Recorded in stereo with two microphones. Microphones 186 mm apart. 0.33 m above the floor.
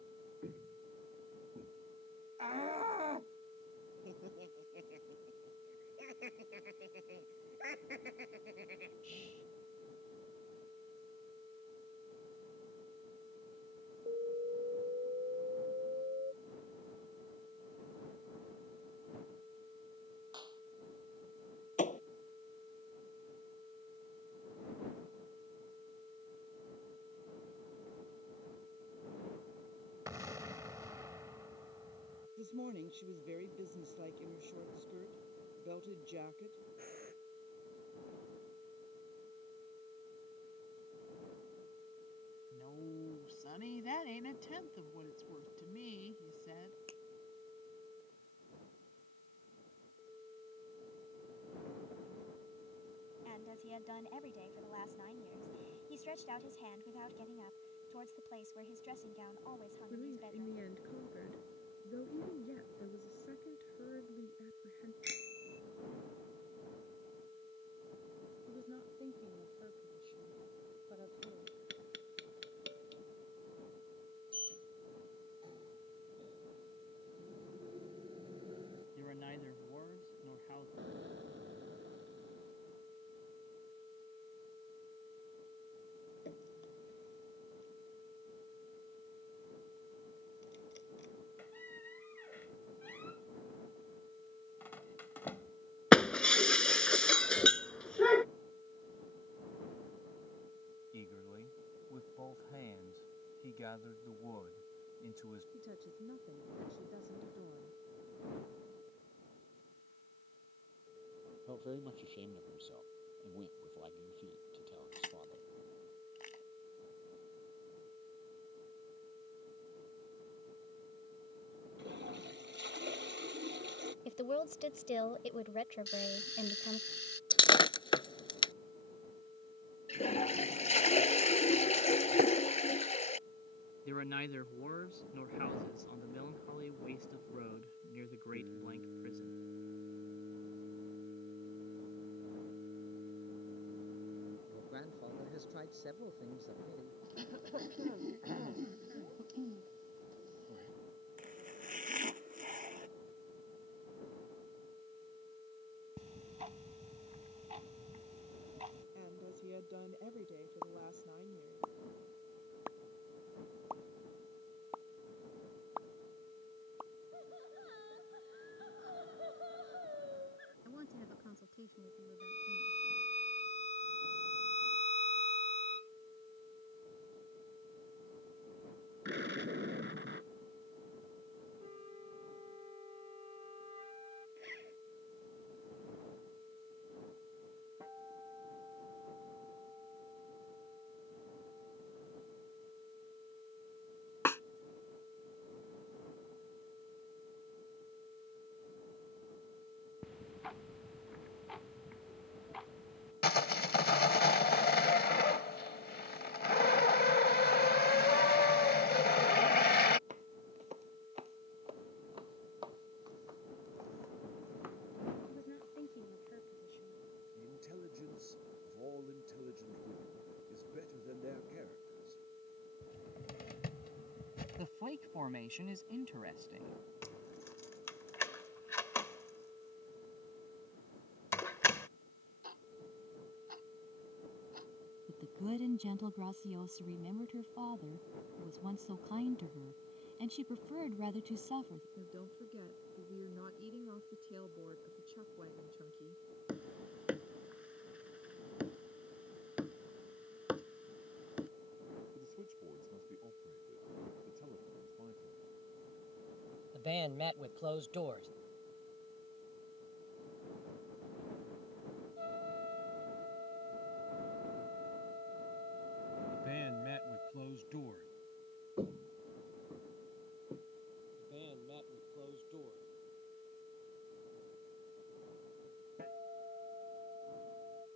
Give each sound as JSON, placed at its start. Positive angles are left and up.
{"t": 0.4, "sound": "footsteps", "side_deg": -65}
{"t": 2.4, "sound": "a shout", "side_deg": -35}
{"t": 4.0, "sound": "laughter", "side_deg": -70}
{"t": 9.0, "sound": "whispering", "side_deg": 45}
{"t": 14.1, "sound": "an alarm", "side_deg": -75}
{"t": 20.3, "sound": "a clap", "side_deg": -25}
{"t": 21.8, "sound": "a thud", "side_deg": 45}
{"t": 30.1, "sound": "an explosion", "side_deg": -20}
{"t": 32.4, "sound": "a woman speaking", "side_deg": -75}
{"t": 36.8, "sound": "breathing", "side_deg": -55}
{"t": 42.5, "sound": "a woman speaking", "side_deg": 45}
{"t": 46.9, "sound": "a finger snap", "side_deg": -30}
{"t": 53.2, "sound": "a woman speaking", "side_deg": 40}
{"t": 59.9, "sound": "a woman speaking", "side_deg": 70}
{"t": 65.0, "sound": "a bicycle bell", "side_deg": -75}
{"t": 68.5, "sound": "a woman speaking", "side_deg": -30}
{"t": 71.2, "sound": "tapping", "side_deg": -85}
{"t": 74.3, "sound": "a sliding door", "side_deg": -25}
{"t": 79.0, "sound": "a man speaking", "side_deg": 55}
{"t": 80.8, "sound": "an explosion", "side_deg": -85}
{"t": 86.2, "sound": "dripping", "side_deg": 80}
{"t": 91.4, "sound": "a squeak", "side_deg": 10}
{"t": 95.9, "sound": "breaking glass", "side_deg": 5}
{"t": 100.9, "sound": "a man speaking", "side_deg": 20}
{"t": 105.5, "sound": "a woman speaking", "side_deg": -85}
{"t": 111.5, "sound": "a man speaking", "side_deg": -30}
{"t": 114.9, "sound": "crushing", "side_deg": 45}
{"t": 121.8, "sound": "a toilet flushing", "side_deg": -80}
{"t": 124.0, "sound": "a woman speaking", "side_deg": 40}
{"t": 125.9, "sound": "frying", "side_deg": 80}
{"t": 127.3, "sound": "breaking glass", "side_deg": 25}
{"t": 129.9, "sound": "a toilet flushing", "side_deg": 40}
{"t": 132.2, "sound": "tapping", "side_deg": -65}
{"t": 133.8, "sound": "a man speaking", "side_deg": 60}
{"t": 138.3, "sound": "singing", "side_deg": -70}
{"t": 144.5, "sound": "a man speaking", "side_deg": -75}
{"t": 147.0, "sound": "throat clearing", "side_deg": -50}
{"t": 151.2, "sound": "chopping", "side_deg": -45}
{"t": 156.0, "sound": "ticking", "side_deg": -40}
{"t": 158.9, "sound": "a woman speaking", "side_deg": -80}
{"t": 160.6, "sound": "a pop", "side_deg": -10}
{"t": 167.1, "sound": "laughter", "side_deg": -85}
{"t": 170.7, "sound": "a woman speaking", "side_deg": -15}
{"t": 172.2, "sound": "a violin", "side_deg": -70}
{"t": 179.1, "sound": "an explosion", "side_deg": -75}
{"t": 181.6, "sound": "a flute", "side_deg": -35}
{"t": 184.4, "sound": "a zipper", "side_deg": -75}
{"t": 187.8, "sound": "a guitar", "side_deg": -15}
{"t": 194.2, "sound": "a snare drum", "side_deg": 15}
{"t": 200.0, "sound": "ticking", "side_deg": 0}
{"t": 203.2, "sound": "sawing", "side_deg": 60}
{"t": 210.1, "sound": "footsteps", "side_deg": -45}
{"t": 215.3, "sound": "a woman speaking", "side_deg": 70}
{"t": 217.3, "sound": "a man speaking", "side_deg": -60}
{"t": 222.8, "sound": "a cupboard door", "side_deg": 55}
{"t": 224.6, "sound": "a man speaking", "side_deg": -45}
{"t": 227.0, "sound": "keys jangling", "side_deg": 15}
{"t": 232.4, "sound": "ticking", "side_deg": -50}
{"t": 235.1, "sound": "a woman speaking", "side_deg": -35}
{"t": 242.0, "sound": "a woman speaking", "side_deg": -30}
{"t": 246.5, "sound": "tapping", "side_deg": -5}
{"t": 252.2, "sound": "a man speaking", "side_deg": -45}
{"t": 256.7, "sound": "a man speaking", "side_deg": -35}
{"t": 262.2, "sound": "a trumpet", "side_deg": -70}
{"t": 266.3, "sound": "a man speaking", "side_deg": 60}
{"t": 268.8, "sound": "footsteps", "side_deg": -35}
{"t": 271.2, "sound": "a man speaking", "side_deg": -30}
{"t": 276.0, "sound": "a guitar", "side_deg": -55}